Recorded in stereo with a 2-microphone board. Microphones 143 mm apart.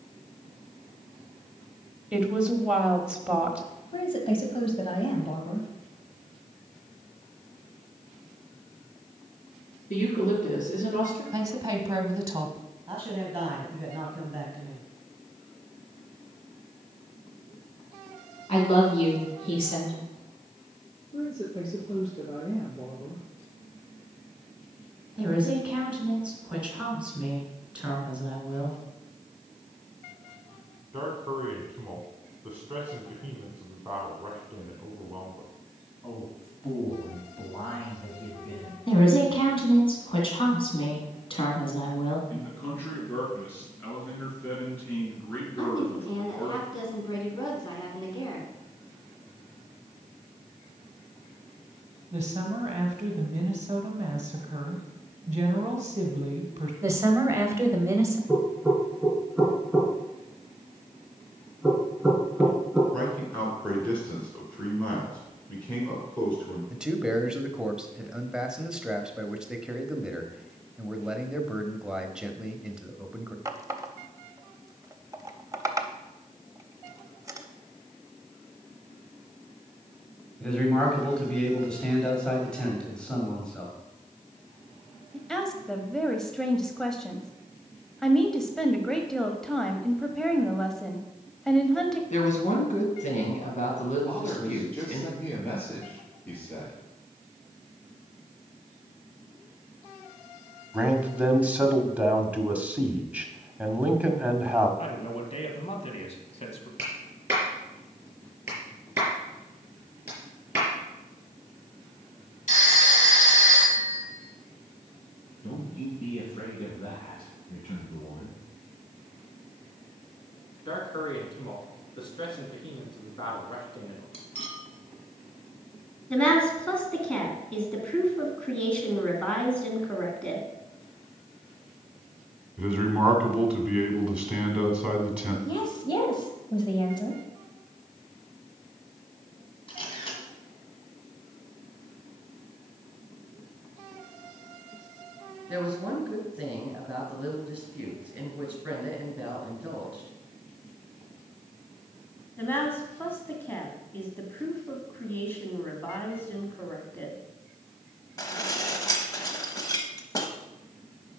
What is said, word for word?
It was a wild spot. Where is it they suppose that I am, Barbara? The eucalyptus is an Austrian. Place the paper over the top. I should have died if you had not come back to me. I love you, he said. Where is it they suppose that I am, Barbara? There is a countenance which haunts me, term as I will. Dark hurry and tumult, the stress and vehemence of the battle rushed in and overwhelmed them. Oh, fool and blind that you've been. There is a countenance which haunts me, term as I will. In the country of darkness, Alexander fed and tamed great birds. I can tan the half dozen braided rugs I have in the garret. The summer after the Minnesota Massacre, General Sibley... The summer after the Minnesota... Striking out for a distance of three miles, we came up close to him. The two bearers of the corpse had unfastened the straps by which they carried the litter, and were letting their burden glide gently into the open grave. It is remarkable to be able to stand outside the tent and sun oneself. I ask the very strangest questions. I mean to spend a great deal of time in preparing the lesson, and in hunting. There was one good thing about the little dispute. Just sent me a message, he said. Grant then settled down to a siege, and Lincoln and Howe. I don't know what day of the month it is, says. Don't you be afraid of that, returned the warden. Dark hurry and tumult, the stress and vehemence of the battle rushed in. The mouse plus the cat is the proof of creation revised and corrected. It is remarkable to be able to stand outside the tent. Yes, yes, was the answer. There was one good thing about the little disputes in which Brenda and Belle indulged. The mouse plus the cat is the proof of creation revised and corrected.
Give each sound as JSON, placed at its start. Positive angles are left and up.
{"t": 2.1, "sound": "a woman speaking", "side_deg": -10, "distance_m": 1.2}
{"t": 3.9, "sound": "a woman speaking", "side_deg": 40, "distance_m": 1.7}
{"t": 9.9, "sound": "a woman speaking", "side_deg": 65, "distance_m": 3.5}
{"t": 11.3, "sound": "a woman speaking", "side_deg": -25, "distance_m": 1.6}
{"t": 12.9, "sound": "a man speaking", "side_deg": -20, "distance_m": 2.0}
{"t": 18.5, "sound": "a woman speaking", "side_deg": 45, "distance_m": 3.0}
{"t": 21.1, "sound": "a woman speaking", "side_deg": 50, "distance_m": 4.0}
{"t": 25.2, "sound": "a woman speaking", "side_deg": -10, "distance_m": 3.5}
{"t": 30.9, "sound": "a man speaking", "side_deg": -15, "distance_m": 1.7}
{"t": 36.0, "sound": "a man speaking", "side_deg": 20, "distance_m": 2.0}
{"t": 38.9, "sound": "a woman speaking", "side_deg": 40, "distance_m": 3.0}
{"t": 42.3, "sound": "a man speaking", "side_deg": 15, "distance_m": 4.5}
{"t": 45.6, "sound": "a woman speaking", "side_deg": 30, "distance_m": 3.5}
{"t": 52.1, "sound": "a woman speaking", "side_deg": -25, "distance_m": 1.4}
{"t": 56.8, "sound": "a woman speaking", "side_deg": -20, "distance_m": 1.3}
{"t": 58.3, "sound": "knocking", "side_deg": -5, "distance_m": 3.0}
{"t": 62.9, "sound": "a man speaking", "side_deg": 10, "distance_m": 2.5}
{"t": 66.7, "sound": "a man speaking", "side_deg": -5, "distance_m": 1.0}
{"t": 73.5, "sound": "a running tap", "side_deg": -25, "distance_m": 0.8}
{"t": 80.4, "sound": "a man speaking", "side_deg": 5, "distance_m": 1.8}
{"t": 85.1, "sound": "a woman speaking", "side_deg": 5, "distance_m": 1.2}
{"t": 92.1, "sound": "a woman speaking", "side_deg": 60, "distance_m": 2.5}
{"t": 94.0, "sound": "a man speaking", "side_deg": 15, "distance_m": 5.5}
{"t": 100.7, "sound": "a man speaking", "side_deg": -10, "distance_m": 1.3}
{"t": 104.8, "sound": "a man speaking", "side_deg": 50, "distance_m": 1.8}
{"t": 106.8, "sound": "a clap", "side_deg": -15, "distance_m": 5.0}
{"t": 112.5, "sound": "a phone ringing", "side_deg": 60, "distance_m": 3.5}
{"t": 115.4, "sound": "a man speaking", "side_deg": 40, "distance_m": 2.5}
{"t": 120.7, "sound": "a man speaking", "side_deg": 35, "distance_m": 3.0}
{"t": 124.1, "sound": "cutlery clinking", "side_deg": 45, "distance_m": 1.4}
{"t": 126.1, "sound": "a woman speaking", "side_deg": 10, "distance_m": 2.0}
{"t": 132.6, "sound": "a man speaking", "side_deg": -10, "distance_m": 1.9}
{"t": 135.4, "sound": "a woman speaking", "side_deg": 30, "distance_m": 1.7}
{"t": 139.7, "sound": "a camera shutter", "side_deg": 40, "distance_m": 2.5}
{"t": 145.5, "sound": "a woman speaking", "side_deg": -10, "distance_m": 3.0}
{"t": 152.4, "sound": "a woman speaking", "side_deg": 15, "distance_m": 1.6}
{"t": 158.2, "sound": "dishes clattering", "side_deg": 25, "distance_m": 1.1}